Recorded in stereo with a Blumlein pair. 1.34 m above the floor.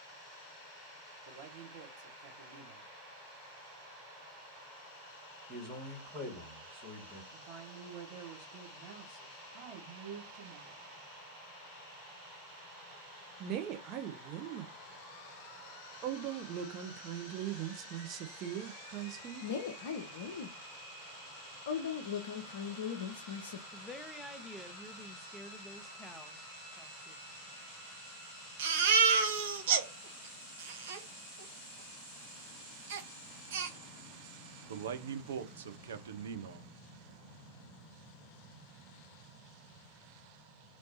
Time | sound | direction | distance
1.2 | a man speaking | 50° right | 1.1 m
5.5 | a man speaking | 20° right | 1.8 m
7.3 | a woman speaking | 50° right | 1.2 m
13.4 | a woman speaking | 35° right | 0.5 m
19.4 | a woman speaking | 60° left | 0.5 m
23.7 | a woman speaking | 5° left | 0.7 m
28.6 | a baby crying | 55° right | 0.8 m
34.7 | a man speaking | 60° right | 0.5 m